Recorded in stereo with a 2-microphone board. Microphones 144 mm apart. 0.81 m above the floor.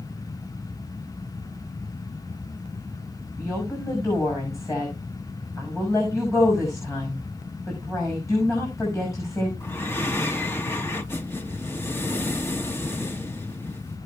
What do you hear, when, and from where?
3.4 s a woman speaking: 20° left (ahead or behind), 6 m
9.6 s breathing: 15° left (ahead or behind), 1.4 m